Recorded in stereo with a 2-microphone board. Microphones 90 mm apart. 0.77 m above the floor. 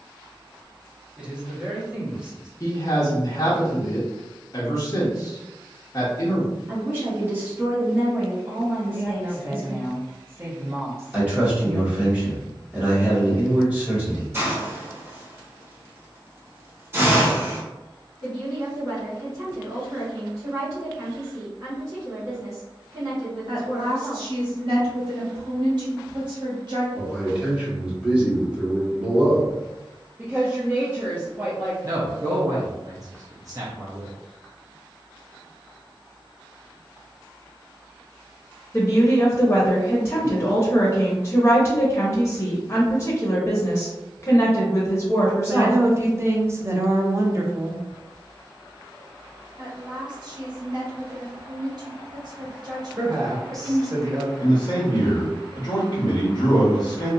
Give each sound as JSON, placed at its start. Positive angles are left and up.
{"t": 1.2, "sound": "a man speaking", "side_deg": -10, "distance_m": 1.7}
{"t": 2.6, "sound": "a man speaking", "side_deg": 35, "distance_m": 0.9}
{"t": 6.7, "sound": "a woman speaking", "side_deg": -25, "distance_m": 1.6}
{"t": 8.9, "sound": "a woman speaking", "side_deg": -30, "distance_m": 1.0}
{"t": 11.1, "sound": "a man speaking", "side_deg": -20, "distance_m": 2.0}
{"t": 14.3, "sound": "a hiss", "side_deg": -25, "distance_m": 1.0}
{"t": 18.2, "sound": "a woman speaking", "side_deg": -45, "distance_m": 1.7}
{"t": 23.5, "sound": "a woman speaking", "side_deg": -55, "distance_m": 1.2}
{"t": 26.9, "sound": "a man speaking", "side_deg": -10, "distance_m": 1.7}
{"t": 30.2, "sound": "a woman speaking", "side_deg": -20, "distance_m": 0.7}
{"t": 31.8, "sound": "a man speaking", "side_deg": -40, "distance_m": 0.8}
{"t": 38.7, "sound": "a woman speaking", "side_deg": 25, "distance_m": 0.8}
{"t": 45.5, "sound": "a woman speaking", "side_deg": -30, "distance_m": 0.6}
{"t": 49.6, "sound": "a woman speaking", "side_deg": -55, "distance_m": 1.2}
{"t": 53.0, "sound": "a man speaking", "side_deg": -40, "distance_m": 1.2}
{"t": 54.4, "sound": "a man speaking", "side_deg": 45, "distance_m": 0.9}